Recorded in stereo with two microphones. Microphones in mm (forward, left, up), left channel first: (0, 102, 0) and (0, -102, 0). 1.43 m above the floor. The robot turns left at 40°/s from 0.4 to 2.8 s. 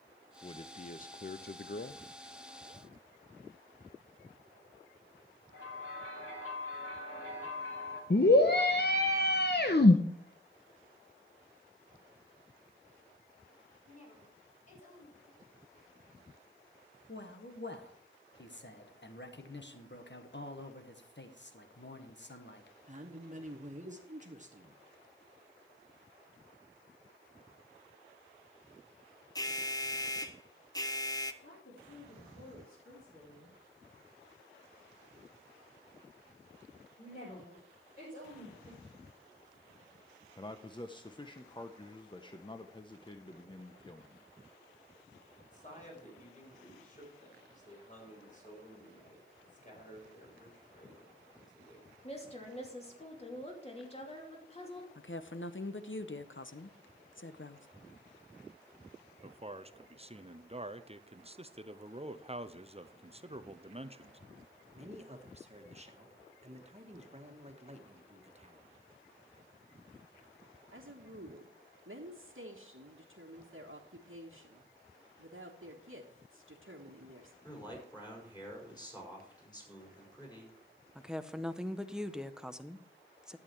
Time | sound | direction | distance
0.4 | a man speaking | 150° left | 0.6 m
5.5 | a bell | 80° left | 2.5 m
8.1 | a scream | 50° left (ahead or behind) | 0.8 m
13.8 | a woman speaking | 35° left (ahead or behind) | 7 m
17.1 | a man speaking | 55° left (ahead or behind) | 1.3 m
22.9 | a man speaking | 35° right (ahead or behind) | 1.1 m
29.4 | an alarm | 15° left (ahead or behind) | 0.7 m
31.4 | a woman speaking | 75° left (ahead or behind) | 3.5 m
37.0 | a woman speaking | 40° left (ahead or behind) | 4.5 m
40.4 | a man speaking | 20° left (ahead or behind) | 0.6 m
45.5 | a man speaking | 40° left (ahead or behind) | 5 m
52.0 | a woman speaking | 30° left (ahead or behind) | 2.5 m
55.0 | a woman speaking | 65° left (ahead or behind) | 0.8 m
59.2 | a man speaking | 30° right (ahead or behind) | 0.6 m
64.6 | a man speaking | 30° right (ahead or behind) | 1.4 m
70.7 | a woman speaking | 75° right (ahead or behind) | 1.3 m
77.4 | a man speaking | 20° left (ahead or behind) | 5 m
81.0 | a woman speaking | 5° right (ahead or behind) | 0.7 m